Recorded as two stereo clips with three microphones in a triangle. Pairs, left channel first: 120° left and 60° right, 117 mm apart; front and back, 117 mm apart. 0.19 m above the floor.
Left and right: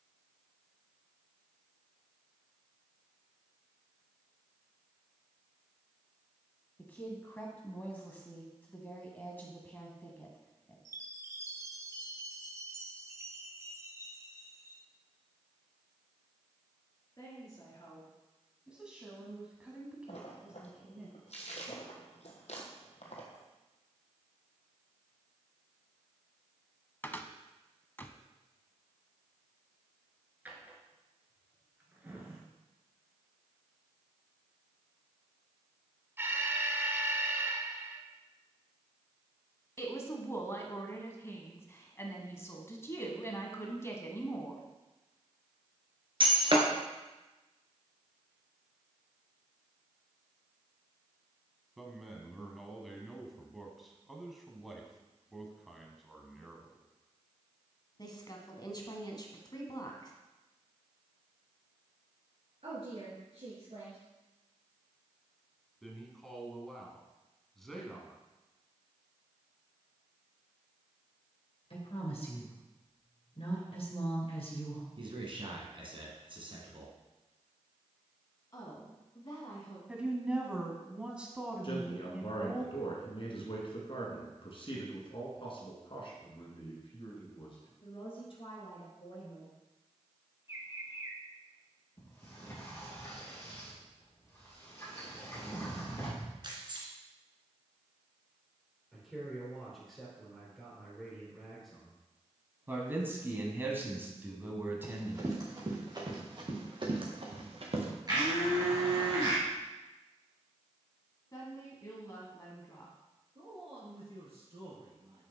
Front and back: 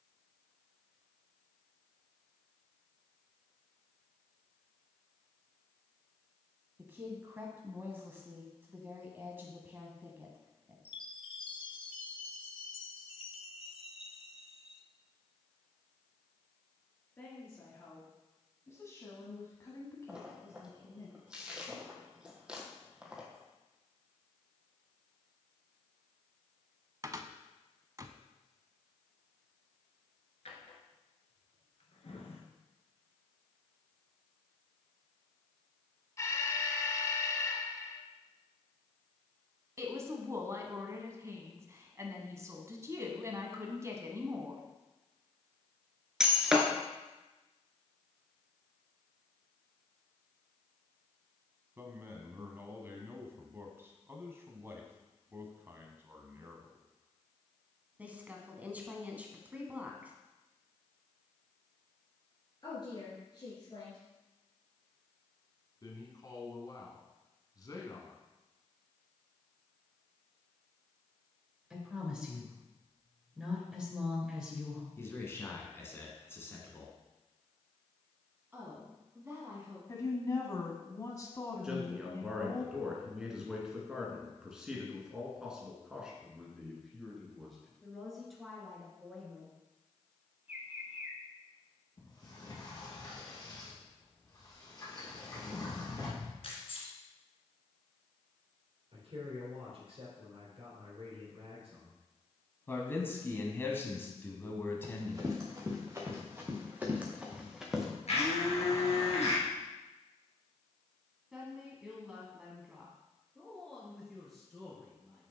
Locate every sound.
6.8 s a woman speaking: 155° left, 1.0 m
10.8 s a chime: 5° right, 0.7 m
17.2 s a woman speaking: 65° left, 3 m
18.7 s a woman speaking: 10° left, 1.1 m
20.1 s a splash: 100° left, 1.5 m
27.0 s a cupboard door: 175° left, 0.5 m
30.4 s a drawer: 15° left, 1.4 m
36.2 s an alarm: 20° right, 0.8 m
39.8 s a woman speaking: 155° left, 1.2 m
46.2 s breaking glass: 95° right, 1.3 m
51.8 s a man speaking: 150° right, 1.1 m
58.0 s a woman speaking: 115° left, 1.2 m
62.6 s a woman speaking: 45° right, 3 m
65.8 s a man speaking: 35° left, 1.6 m
71.7 s a woman speaking: 95° left, 2.5 m
75.0 s a man speaking: 60° right, 1.7 m
78.5 s a woman speaking: 125° left, 1.4 m
79.9 s a woman speaking: 10° left, 1.2 m
81.6 s a man speaking: 100° left, 2 m
86.2 s a man speaking: 90° left, 2.5 m
87.8 s a woman speaking: 90° left, 2 m
90.5 s a bird: 110° right, 1.8 m
92.0 s a sliding door: 55° left, 3 m
96.4 s keys jangling: 20° right, 1.8 m
98.9 s a man speaking: 150° right, 3 m
102.7 s a man speaking: 30° right, 1.3 m
104.8 s running footsteps: 120° right, 3.5 m; by 107.9 s 90° right, 2 m
108.1 s a blender: 10° right, 3 m
111.3 s a woman speaking: 100° left, 1.2 m
113.3 s a man speaking: 90° right, 3.5 m